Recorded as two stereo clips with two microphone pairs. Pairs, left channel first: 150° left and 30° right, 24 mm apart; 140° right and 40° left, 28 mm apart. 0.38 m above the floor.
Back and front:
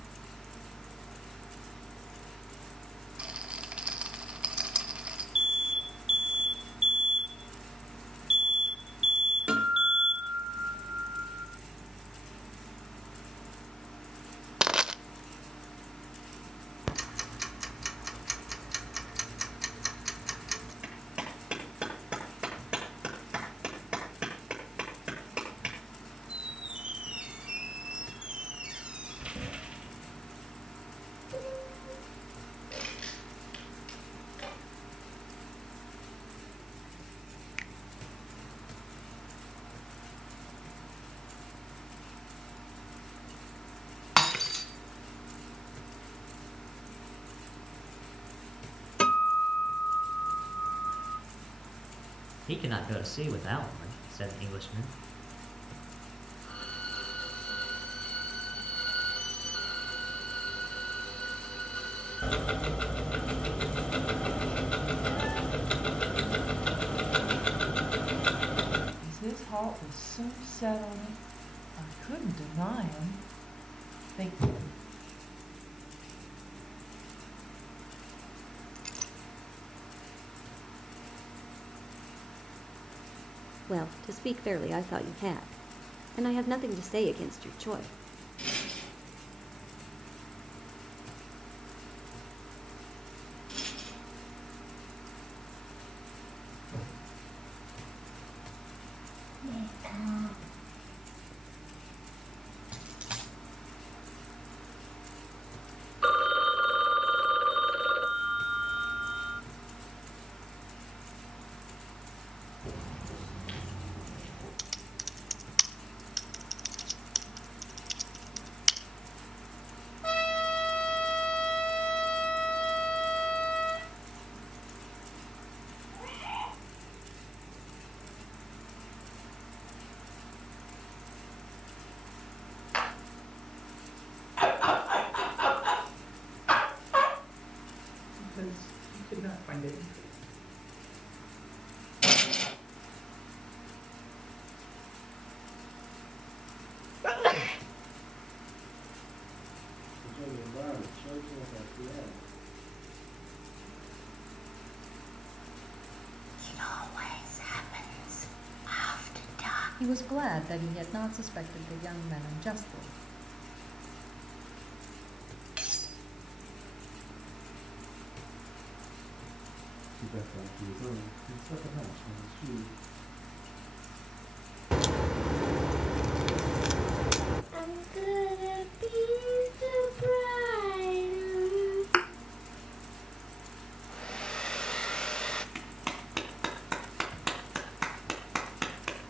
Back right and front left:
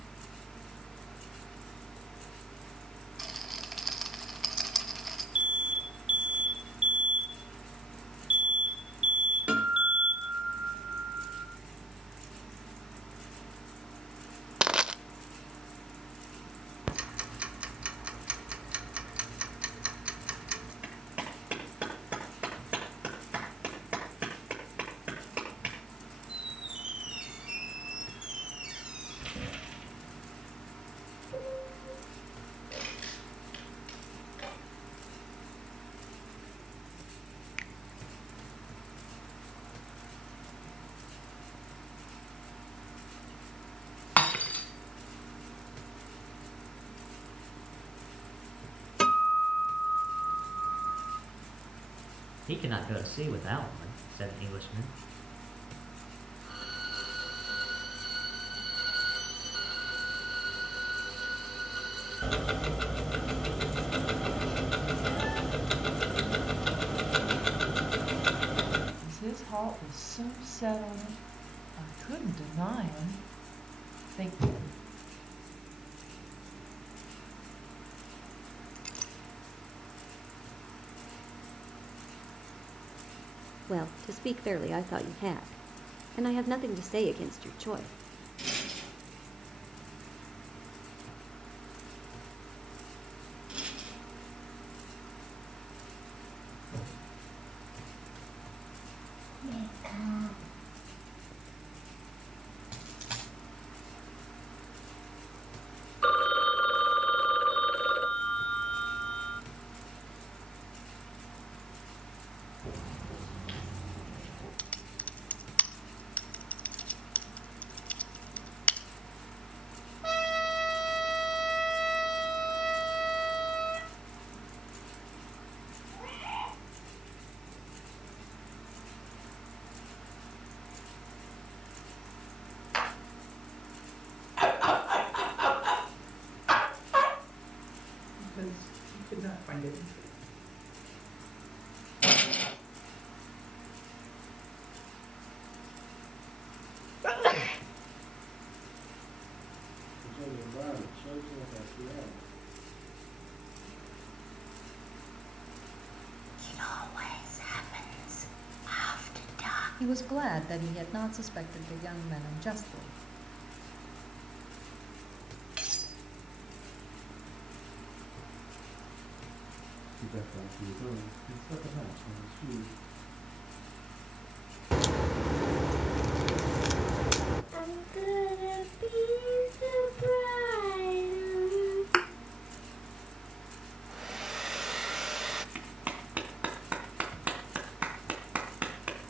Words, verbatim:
"He cannot go to sea without one," said the Englishman. His heart was so set on it, I couldn't deny him. Thank you. "Well, to speak fairly, I thought you had, and I have nothing to say against your choice. Because you could not find it. It always happens after dark. He was glad that he had not suspected the young men unjustly. Si per caso, è stata facile, I'm gonna be surprised.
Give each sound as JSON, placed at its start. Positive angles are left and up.
{"t": 3.2, "sound": "a rattle", "azimuth_deg": -50, "distance_m": 1.9}
{"t": 5.3, "sound": "an alarm", "azimuth_deg": 15, "distance_m": 0.8}
{"t": 9.5, "sound": "a guitar", "azimuth_deg": 5, "distance_m": 4.0}
{"t": 14.6, "sound": "crushing", "azimuth_deg": 5, "distance_m": 0.7}
{"t": 16.9, "sound": "ticking", "azimuth_deg": 50, "distance_m": 1.3}
{"t": 20.8, "sound": "a clap", "azimuth_deg": 10, "distance_m": 8.0}
{"t": 26.3, "sound": "a squeak", "azimuth_deg": -10, "distance_m": 1.4}
{"t": 31.3, "sound": "a piano", "azimuth_deg": 170, "distance_m": 5.0}
{"t": 32.7, "sound": "crushing", "azimuth_deg": 180, "distance_m": 7.5}
{"t": 37.6, "sound": "a finger snap", "azimuth_deg": -160, "distance_m": 0.7}
{"t": 44.2, "sound": "breaking glass", "azimuth_deg": -130, "distance_m": 2.5}
{"t": 49.0, "sound": "a guitar", "azimuth_deg": 165, "distance_m": 0.6}
{"t": 52.5, "sound": "a man speaking", "azimuth_deg": 55, "distance_m": 3.5}
{"t": 56.4, "sound": "a violin", "azimuth_deg": 125, "distance_m": 3.5}
{"t": 62.2, "sound": "ticking", "azimuth_deg": 145, "distance_m": 2.5}
{"t": 69.0, "sound": "a woman speaking", "azimuth_deg": 120, "distance_m": 2.0}
{"t": 74.4, "sound": "a whoosh", "azimuth_deg": 130, "distance_m": 3.5}
{"t": 78.8, "sound": "a clink", "azimuth_deg": -170, "distance_m": 0.7}
{"t": 83.7, "sound": "a woman speaking", "azimuth_deg": 25, "distance_m": 0.8}
{"t": 88.4, "sound": "a rattle", "azimuth_deg": 140, "distance_m": 6.5}
{"t": 93.5, "sound": "a rattle", "azimuth_deg": 90, "distance_m": 3.0}
{"t": 96.7, "sound": "a whoosh", "azimuth_deg": 175, "distance_m": 7.5}
{"t": 99.4, "sound": "a child speaking", "azimuth_deg": -30, "distance_m": 6.0}
{"t": 102.7, "sound": "a dropped coin", "azimuth_deg": -5, "distance_m": 7.5}
{"t": 106.0, "sound": "a phone ringing", "azimuth_deg": -90, "distance_m": 0.7}
{"t": 112.6, "sound": "a bird", "azimuth_deg": 165, "distance_m": 9.0}
{"t": 114.6, "sound": "typing on a keyboard", "azimuth_deg": -115, "distance_m": 0.7}
{"t": 120.0, "sound": "a trumpet", "azimuth_deg": 125, "distance_m": 7.0}
{"t": 125.9, "sound": "a bird", "azimuth_deg": 170, "distance_m": 5.0}
{"t": 132.7, "sound": "a clap", "azimuth_deg": 155, "distance_m": 6.0}
{"t": 134.4, "sound": "a dog barking", "azimuth_deg": 140, "distance_m": 5.5}
{"t": 138.2, "sound": "a man speaking", "azimuth_deg": -170, "distance_m": 6.5}
{"t": 142.0, "sound": "a rattle", "azimuth_deg": -160, "distance_m": 0.9}
{"t": 147.0, "sound": "a sneeze", "azimuth_deg": -85, "distance_m": 1.1}
{"t": 150.0, "sound": "a man speaking", "azimuth_deg": 145, "distance_m": 10.0}
{"t": 156.4, "sound": "whispering", "azimuth_deg": 175, "distance_m": 1.7}
{"t": 159.8, "sound": "a woman speaking", "azimuth_deg": -60, "distance_m": 2.5}
{"t": 165.6, "sound": "cutlery clinking", "azimuth_deg": -5, "distance_m": 1.5}
{"t": 170.0, "sound": "a man speaking", "azimuth_deg": -5, "distance_m": 3.0}
{"t": 174.7, "sound": "a crack", "azimuth_deg": -45, "distance_m": 0.7}
{"t": 177.5, "sound": "singing", "azimuth_deg": -130, "distance_m": 0.6}
{"t": 181.9, "sound": "a thud", "azimuth_deg": 165, "distance_m": 0.6}
{"t": 183.9, "sound": "a hair dryer", "azimuth_deg": 110, "distance_m": 1.1}
{"t": 185.6, "sound": "a clap", "azimuth_deg": 60, "distance_m": 3.0}